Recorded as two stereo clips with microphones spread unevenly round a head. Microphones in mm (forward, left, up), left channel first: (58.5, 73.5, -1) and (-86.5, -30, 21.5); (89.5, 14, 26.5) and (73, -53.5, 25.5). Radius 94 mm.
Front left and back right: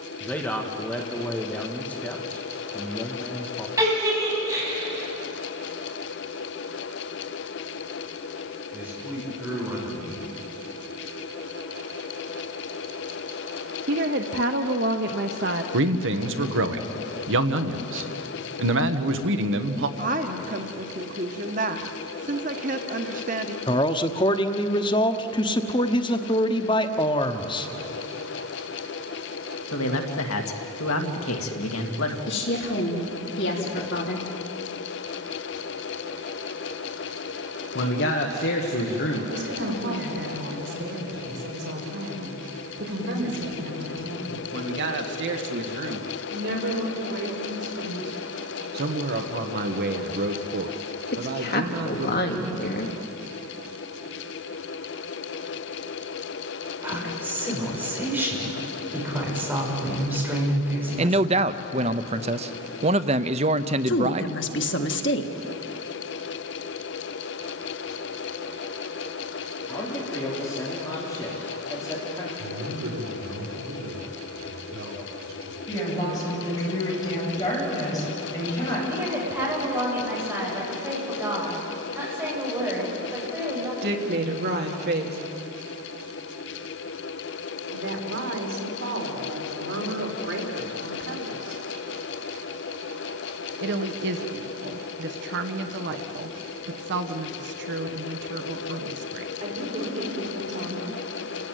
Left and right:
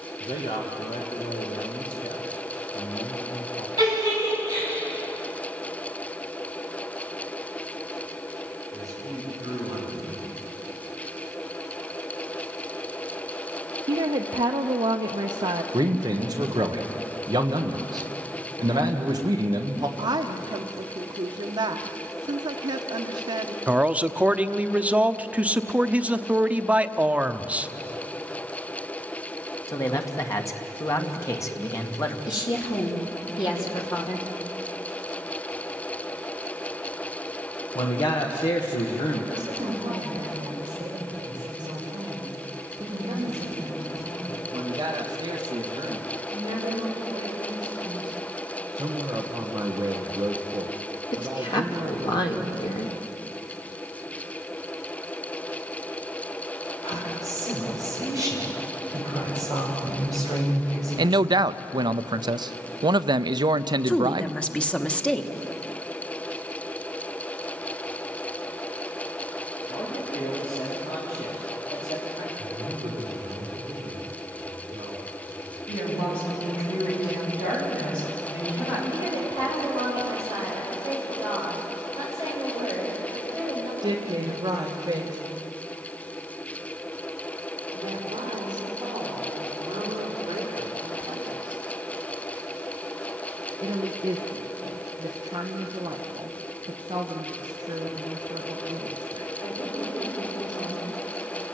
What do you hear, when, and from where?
0.2 s a man speaking: 120° left, 1.7 m
3.8 s a giggle: 145° left, 9.5 m
8.7 s a man speaking: 135° left, 7.5 m
13.9 s a woman speaking: 105° right, 0.8 m
15.7 s a man speaking: 160° right, 1.4 m
20.0 s a woman speaking: 100° right, 1.1 m
23.7 s a man speaking: 30° right, 1.0 m
29.7 s a man speaking: 35° left, 2 m
32.3 s a woman speaking: 60° left, 3.5 m
37.8 s a man speaking: 65° left, 2.0 m
39.3 s a woman speaking: 170° right, 7 m
44.5 s a man speaking: 170° right, 2.5 m
46.3 s a woman speaking: 170° right, 6.5 m
48.7 s a man speaking: 175° right, 1.6 m
51.1 s a woman speaking: 70° left, 2.5 m
56.8 s a woman speaking: 135° left, 6.5 m
61.0 s a man speaking: 85° right, 0.6 m
63.9 s a woman speaking: 5° left, 1.4 m
69.7 s a man speaking: 110° left, 4 m
72.4 s a man speaking: 155° right, 6.5 m
75.7 s a woman speaking: 105° left, 10 m
78.9 s a woman speaking: 135° left, 9 m
83.8 s a woman speaking: 175° right, 2.5 m
87.7 s a woman speaking: 155° right, 4.5 m
93.6 s a woman speaking: 165° right, 1.3 m
99.4 s a woman speaking: 165° left, 6.5 m